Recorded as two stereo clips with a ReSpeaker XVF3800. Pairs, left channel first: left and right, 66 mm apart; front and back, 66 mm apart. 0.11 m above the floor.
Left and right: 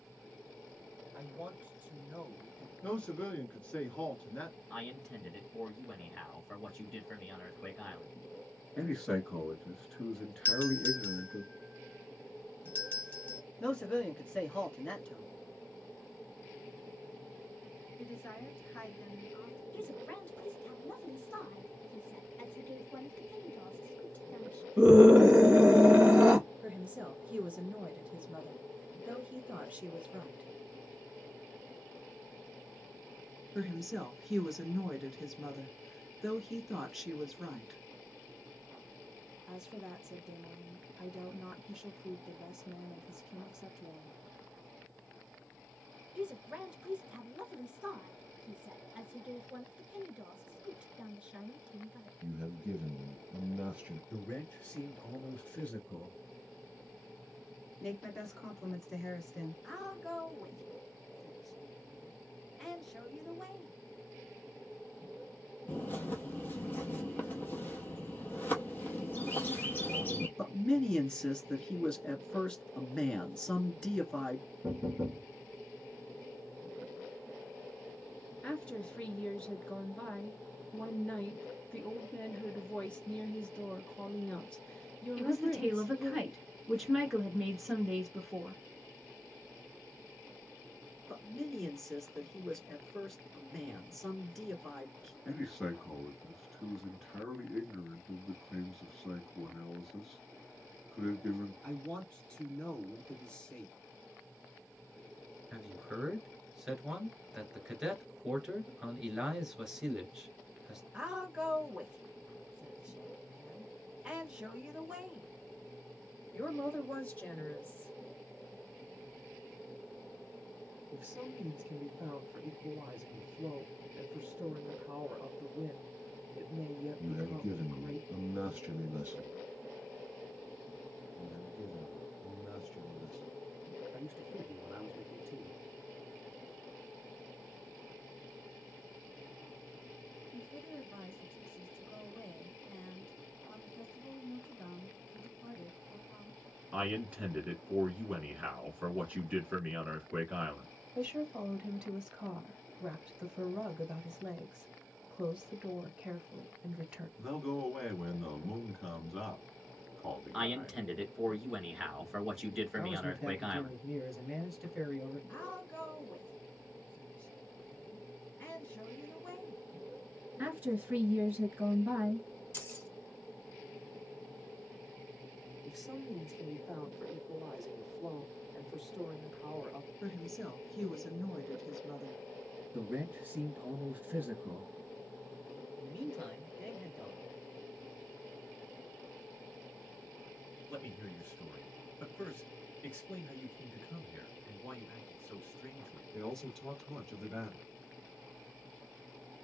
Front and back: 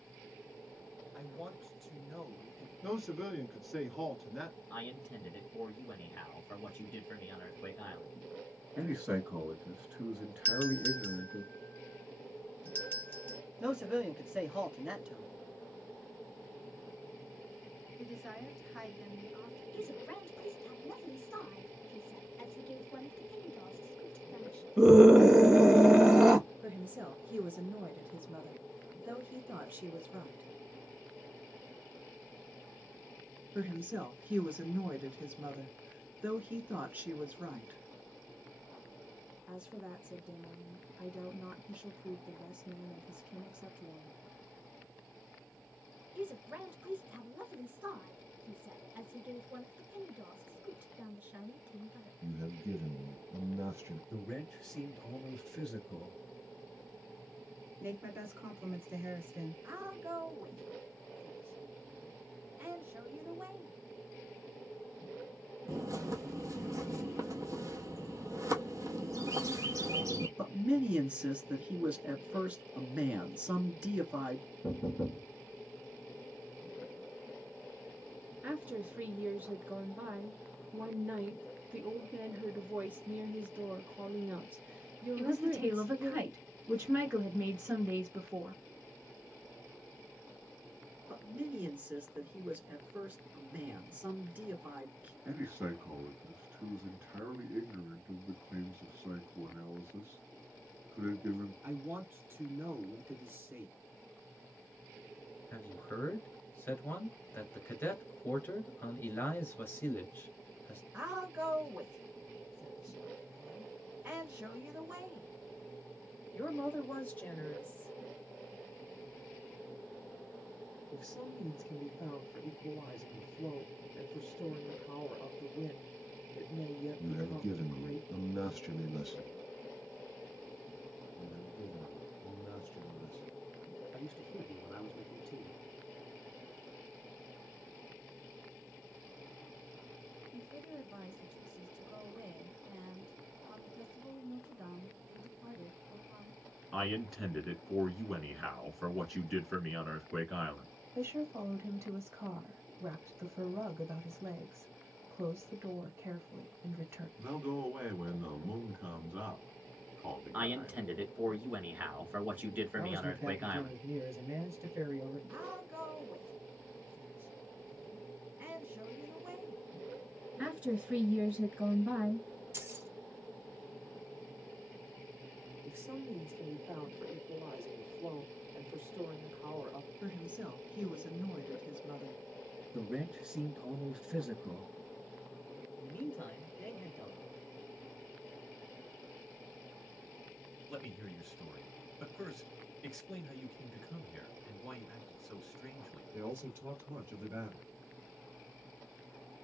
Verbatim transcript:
I want to know if... No civilian could say halt in that... I intended it for you anyhow, for what you did for me on Earthquake Island. Any psychologist who is entirely ignorant of... No civilian could say halt in that tone. The desire to hide them in off... Use of a French police cap nothing starred, he said, as he gave one of the companion dolls a sweet fellowship. For himself, he was annoyed at his mother, though he thought she was right. For himself, he was annoyed at his mother, though he thought she was right. As for that, said Damon, I doubt not he shall prove the best man of his kin except one. He's a grand priest to have lovely starred, he said, as he gave one of the penny dolls a scoot down the shiny tin gutter. You have given me a master. The wrench seemed almost physical. Make my best compliments to Harrison. I'll go with you, and show you the way. But many insist that he was at first a man, some deified. After three years had gone by, one night the old man heard a voice near his door calling out, Your It was the tale of a kite, which Michael had made some days before. But many insist that he was at first a man, some deified... Any psychologist who is entirely ignorant of the claims of psychoanalysis could have given... I want to know if it is safe. Have you heard, said one, that the cadet quartered on Elias Vasilich has... I'll go with you, said the shaggy man, and show you the way. Your mother was generous. If some means can be found for equalizing the flow and for storing the power of the wind, it may yet you become have given great... a masterly lesson. You have given me a masterly lesson. I used to hear you when I was making tea. He further advised the gypsies to go away, and on the festival of Notre Dame, they departed for Paris. I intended it for you anyhow, for what you did for me on Earthquake Island. Fisher followed him to his car, wrapped the fur rug about his legs, closed the door carefully, and returned. They'll go away when the moon comes up, called the guy. I intended it for you anyhow, for what you did for me on Earthquake Island. Years and managed to ferry over. I'll go with you, said the shaggy man, and show you the way. After three years had gone by, if some means can be found for equalizing the flow and for storing the power up for himself, he was annoyed at his mother. The wrench seemed almost physical. In the meantime, Meg had gone. Let me hear your story. But first, explain how you came to come here and why you acted so strangely. They also talked much of the battle.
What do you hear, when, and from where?
1.1 s a man speaking: 80° right, 1.2 m
2.8 s a man speaking: 95° left, 1.3 m
4.7 s a man speaking: 25° left, 1.4 m
8.8 s a man speaking: 155° left, 1.1 m
10.4 s a doorbell: 45° left, 2 m
13.6 s a man speaking: 130° left, 1.2 m
18.0 s a woman speaking: 90° left, 1.2 m
19.7 s a woman speaking: 55° left, 1.9 m
24.8 s a scream: 110° right, 1.1 m
26.6 s a woman speaking: 145° right, 1.7 m
33.5 s a woman speaking: 175° right, 1.1 m
39.5 s a woman speaking: 145° right, 1.1 m
46.1 s a woman speaking: 145° right, 1.2 m
52.2 s a man speaking: 155° right, 1.6 m
54.1 s a man speaking: 65° left, 1.9 m
57.8 s a woman speaking: 170° left, 2.0 m
59.6 s a woman speaking: 175° left, 1.3 m
65.7 s a bird: 150° left, 0.8 m
70.4 s a man speaking: 145° left, 1.2 m
74.6 s knocking: 70° right, 0.8 m
78.4 s a woman speaking: 145° left, 1.3 m
85.2 s a woman speaking: 175° right, 1.2 m
91.1 s a man speaking: 170° left, 1.7 m
95.2 s a man speaking: 170° left, 1.1 m
101.6 s a man speaking: 155° left, 2 m
105.5 s a man speaking: 15° right, 1.3 m
110.9 s a woman speaking: 145° right, 1.3 m
116.3 s a woman speaking: 45° left, 1.4 m
120.9 s a woman speaking: 55° right, 1.3 m
127.0 s a man speaking: 95° right, 1.2 m
131.2 s a man speaking: 20° left, 1.3 m
133.9 s a man speaking: 65° right, 1.3 m
140.3 s a woman speaking: 125° left, 1.9 m
146.7 s a man speaking: 85° right, 1.6 m
150.9 s a woman speaking: 160° right, 1.5 m
157.2 s a man speaking: 175° left, 1.4 m
160.3 s a man speaking: 170° right, 1.3 m
162.8 s a man speaking: straight behind, 1.8 m
165.3 s a woman speaking: 140° left, 2 m
170.4 s a woman speaking: 120° right, 1.2 m
172.5 s keys jangling: 135° left, 1.6 m
175.6 s a woman speaking: straight behind, 1.3 m
180.0 s a woman speaking: 165° left, 1.1 m
182.7 s a man speaking: 115° right, 1.2 m
185.8 s a man speaking: 30° left, 1.7 m
190.7 s a man speaking: 80° left, 1.7 m
196.1 s a man speaking: 165° left, 1.5 m